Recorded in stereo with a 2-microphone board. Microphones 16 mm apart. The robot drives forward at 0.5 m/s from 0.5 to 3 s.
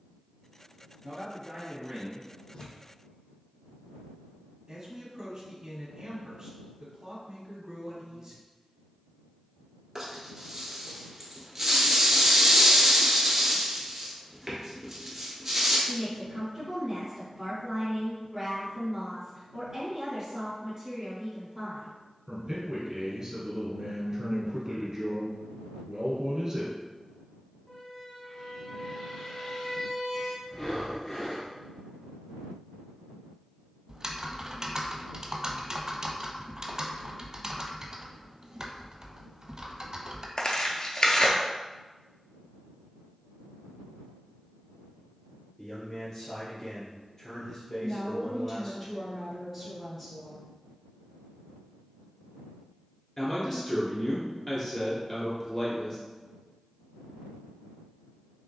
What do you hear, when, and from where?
1.0 s a man speaking: 30° right (ahead or behind), 1.4 m; by 2.3 s 25° right (ahead or behind), 1.8 m
2.5 s tearing paper: 45° left (ahead or behind), 0.7 m; by 2.8 s 35° left (ahead or behind), 0.8 m
4.7 s a man speaking: 20° right (ahead or behind), 1.4 m
9.9 s a rattle: 10° right (ahead or behind), 1.4 m
15.9 s a woman speaking: 20° right (ahead or behind), 2.0 m
22.3 s a man speaking: 30° right (ahead or behind), 1.5 m
27.7 s a squeak: 70° left (ahead or behind), 1.0 m
30.5 s breathing: 25° left (ahead or behind), 1.1 m
33.9 s typing on a keyboard: 40° right (ahead or behind), 0.5 m
40.4 s tearing paper: 45° left (ahead or behind), 0.5 m
45.6 s a man speaking: 35° left (ahead or behind), 1.6 m
47.8 s a woman speaking: 15° left (ahead or behind), 1.4 m
53.2 s a man speaking: 20° left (ahead or behind), 1.3 m